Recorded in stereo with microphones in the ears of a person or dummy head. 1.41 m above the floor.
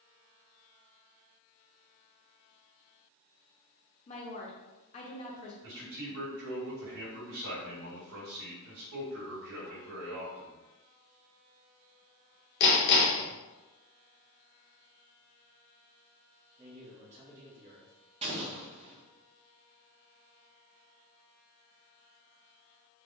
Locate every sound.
4.1 s a woman speaking: 40° left (ahead or behind), 0.9 m
5.6 s a man speaking: 65° right (ahead or behind), 1.6 m
12.6 s hammering: 60° left (ahead or behind), 0.9 m
16.6 s a man speaking: 10° right (ahead or behind), 0.8 m
18.2 s an explosion: 30° right (ahead or behind), 0.7 m